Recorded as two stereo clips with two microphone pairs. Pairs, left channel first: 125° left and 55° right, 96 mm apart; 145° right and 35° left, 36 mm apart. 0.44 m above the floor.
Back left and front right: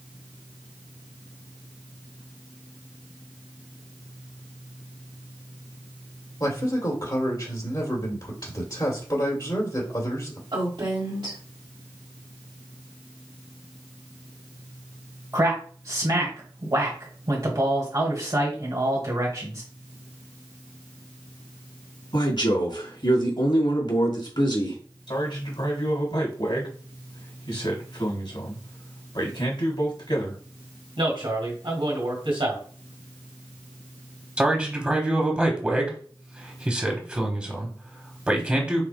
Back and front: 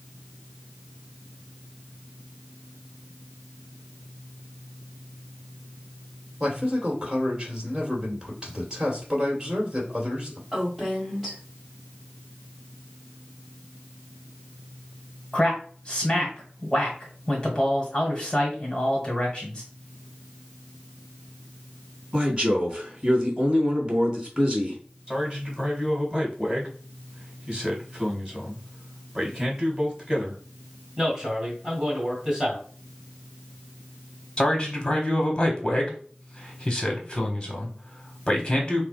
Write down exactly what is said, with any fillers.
My physical courage has never been put to the test, but I observe that others opened. Crack, smack, whack went the balls out of sight in all directions. By Jove, you're the only one aboard that's busy. Sorry to deprive you of a pipe, Wag, he said, filling his own. But you can't do both together. No, Charlie, I'm going to work this out. Sorry to deprive you of a pipe, Wag, he said, filling his own. But you can't do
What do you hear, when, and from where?
6.4 s a man speaking: 95° left, 2 m
10.5 s a woman speaking: 50° right, 1.9 m
15.3 s a man speaking: 75° right, 1.8 m
22.1 s a man speaking: 100° left, 3 m
25.1 s a man speaking: 105° left, 3 m
31.0 s a man speaking: 45° right, 2.5 m
34.4 s a man speaking: 105° right, 1.3 m